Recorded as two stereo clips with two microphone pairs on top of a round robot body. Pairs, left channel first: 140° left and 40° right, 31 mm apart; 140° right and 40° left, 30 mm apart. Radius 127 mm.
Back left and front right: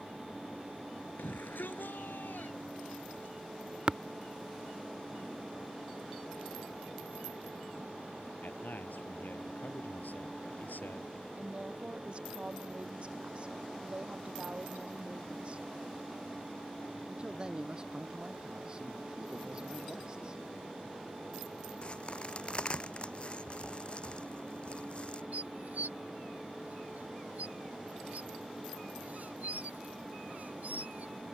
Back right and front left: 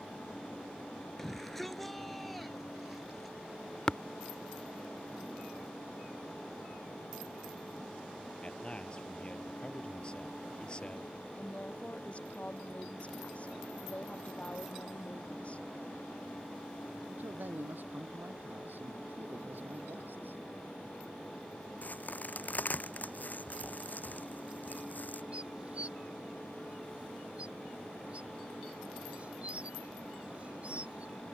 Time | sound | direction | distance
1.2 | a shout | 140° left | ?
3.9 | tapping | 85° right | ?
8.4 | a man speaking | 165° left | ?
11.4 | a woman speaking | 90° right | ?
17.1 | a man speaking | 20° left | ?
21.8 | a crack | 165° right | ?
25.3 | dishes clattering | 10° right | ?